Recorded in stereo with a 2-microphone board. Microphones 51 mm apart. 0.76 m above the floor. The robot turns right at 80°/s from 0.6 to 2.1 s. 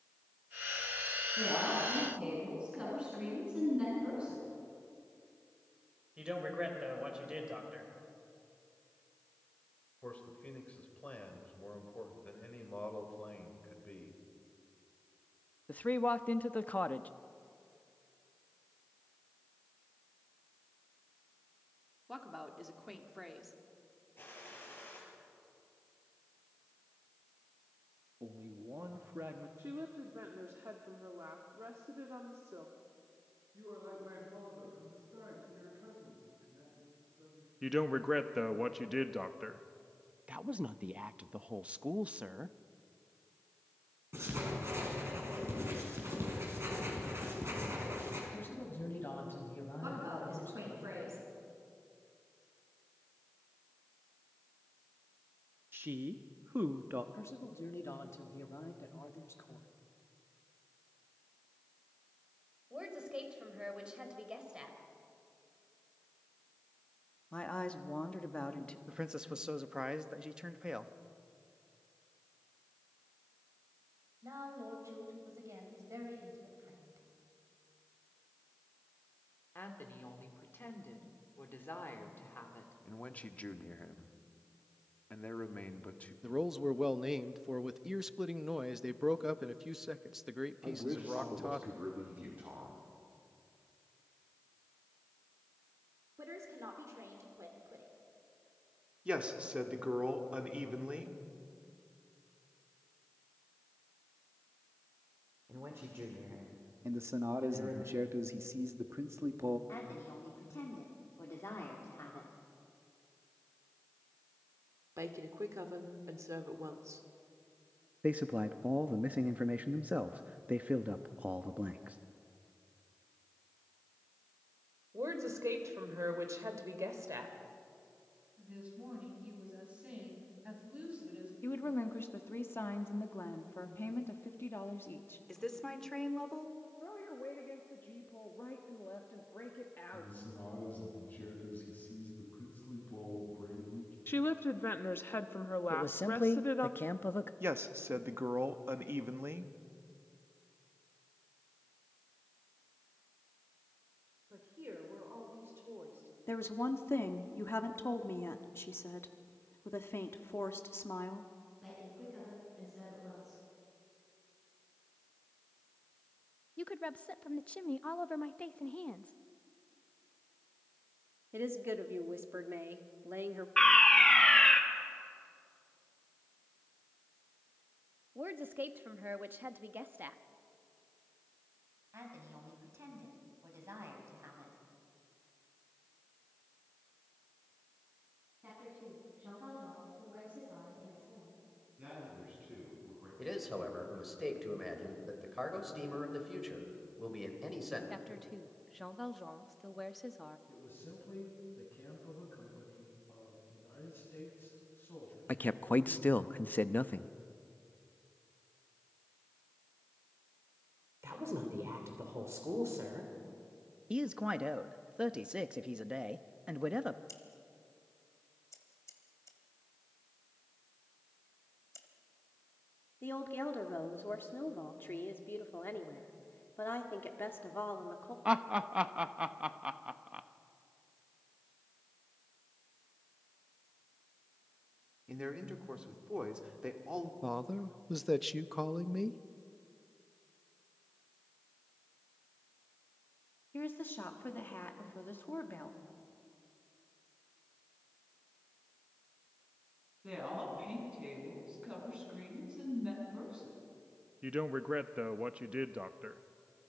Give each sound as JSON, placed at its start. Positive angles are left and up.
{"t": 1.4, "sound": "a woman speaking", "azimuth_deg": 145, "distance_m": 7.5}
{"t": 6.2, "sound": "a man speaking", "side_deg": -15, "distance_m": 4.5}
{"t": 10.0, "sound": "a man speaking", "side_deg": 30, "distance_m": 3.0}
{"t": 15.7, "sound": "a man speaking", "side_deg": 30, "distance_m": 0.7}
{"t": 22.1, "sound": "a woman speaking", "side_deg": -5, "distance_m": 2.0}
{"t": 24.2, "sound": "a gunshot", "side_deg": 40, "distance_m": 6.5}
{"t": 28.2, "sound": "a man speaking", "side_deg": -55, "distance_m": 1.2}
{"t": 29.6, "sound": "a woman speaking", "side_deg": -60, "distance_m": 1.5}
{"t": 33.5, "sound": "a man speaking", "side_deg": -70, "distance_m": 9.0}
{"t": 37.6, "sound": "a man speaking", "side_deg": 0, "distance_m": 0.7}
{"t": 40.3, "sound": "a woman speaking", "side_deg": -25, "distance_m": 0.5}
{"t": 44.1, "sound": "writing", "side_deg": -55, "distance_m": 5.0}
{"t": 48.3, "sound": "a man speaking", "side_deg": 40, "distance_m": 5.0}
{"t": 49.8, "sound": "a woman speaking", "side_deg": -85, "distance_m": 8.5}
{"t": 55.7, "sound": "a woman speaking", "side_deg": -45, "distance_m": 0.8}
{"t": 57.1, "sound": "a man speaking", "side_deg": 60, "distance_m": 1.7}
{"t": 62.7, "sound": "a woman speaking", "side_deg": -20, "distance_m": 3.0}
{"t": 67.3, "sound": "a woman speaking", "side_deg": 20, "distance_m": 1.3}
{"t": 68.9, "sound": "a man speaking", "side_deg": -15, "distance_m": 0.9}
{"t": 74.2, "sound": "a woman speaking", "side_deg": -80, "distance_m": 4.5}
{"t": 79.5, "sound": "a woman speaking", "side_deg": 45, "distance_m": 2.5}
{"t": 82.8, "sound": "a man speaking", "side_deg": 30, "distance_m": 1.2}
{"t": 86.2, "sound": "a man speaking", "side_deg": -5, "distance_m": 0.6}
{"t": 90.6, "sound": "a man speaking", "side_deg": -35, "distance_m": 2.0}
{"t": 96.2, "sound": "a woman speaking", "side_deg": -70, "distance_m": 2.5}
{"t": 99.0, "sound": "a man speaking", "side_deg": -25, "distance_m": 2.0}
{"t": 105.5, "sound": "a man speaking", "side_deg": -55, "distance_m": 2.0}
{"t": 106.8, "sound": "a man speaking", "side_deg": -55, "distance_m": 1.3}
{"t": 109.7, "sound": "a woman speaking", "side_deg": 65, "distance_m": 2.5}
{"t": 115.0, "sound": "a woman speaking", "side_deg": -75, "distance_m": 1.8}
{"t": 118.0, "sound": "a man speaking", "side_deg": -30, "distance_m": 0.7}
{"t": 124.9, "sound": "a woman speaking", "side_deg": -75, "distance_m": 2.5}
{"t": 128.4, "sound": "a woman speaking", "side_deg": -30, "distance_m": 6.5}
{"t": 131.4, "sound": "a woman speaking", "side_deg": 50, "distance_m": 1.4}
{"t": 135.3, "sound": "a woman speaking", "side_deg": 10, "distance_m": 1.8}
{"t": 136.8, "sound": "a woman speaking", "side_deg": 45, "distance_m": 1.4}
{"t": 139.9, "sound": "a man speaking", "side_deg": 35, "distance_m": 7.5}
{"t": 144.1, "sound": "a woman speaking", "side_deg": 45, "distance_m": 1.0}
{"t": 145.7, "sound": "a man speaking", "side_deg": 45, "distance_m": 0.6}
{"t": 147.4, "sound": "a man speaking", "side_deg": -50, "distance_m": 0.9}
{"t": 154.3, "sound": "a woman speaking", "side_deg": -50, "distance_m": 2.5}
{"t": 156.3, "sound": "a woman speaking", "side_deg": 55, "distance_m": 1.2}
{"t": 161.6, "sound": "a woman speaking", "side_deg": -5, "distance_m": 7.0}
{"t": 166.6, "sound": "a woman speaking", "side_deg": 25, "distance_m": 0.5}
{"t": 171.3, "sound": "a woman speaking", "side_deg": -50, "distance_m": 1.3}
{"t": 173.6, "sound": "a fire alarm", "side_deg": 15, "distance_m": 1.9}
{"t": 178.2, "sound": "a woman speaking", "side_deg": -40, "distance_m": 0.9}
{"t": 181.9, "sound": "a woman speaking", "side_deg": -60, "distance_m": 4.5}
{"t": 188.4, "sound": "a woman speaking", "side_deg": -35, "distance_m": 7.0}
{"t": 191.8, "sound": "a man speaking", "side_deg": -30, "distance_m": 7.0}
{"t": 193.2, "sound": "a man speaking", "side_deg": -5, "distance_m": 3.5}
{"t": 197.9, "sound": "a woman speaking", "side_deg": 0, "distance_m": 1.1}
{"t": 200.5, "sound": "a man speaking", "side_deg": 45, "distance_m": 5.0}
{"t": 205.3, "sound": "a man speaking", "side_deg": 35, "distance_m": 0.6}
{"t": 211.0, "sound": "a woman speaking", "side_deg": -60, "distance_m": 2.5}
{"t": 213.9, "sound": "a man speaking", "side_deg": -20, "distance_m": 0.5}
{"t": 217.1, "sound": "scissors", "side_deg": 80, "distance_m": 1.9}
{"t": 223.0, "sound": "a woman speaking", "side_deg": 45, "distance_m": 1.4}
{"t": 228.2, "sound": "laughter", "side_deg": -20, "distance_m": 0.8}
{"t": 235.1, "sound": "a man speaking", "side_deg": -20, "distance_m": 1.7}
{"t": 237.2, "sound": "a man speaking", "side_deg": 0, "distance_m": 0.6}
{"t": 243.5, "sound": "a woman speaking", "side_deg": 45, "distance_m": 1.8}
{"t": 250.0, "sound": "a woman speaking", "side_deg": -20, "distance_m": 8.0}
{"t": 254.2, "sound": "a man speaking", "side_deg": -25, "distance_m": 0.5}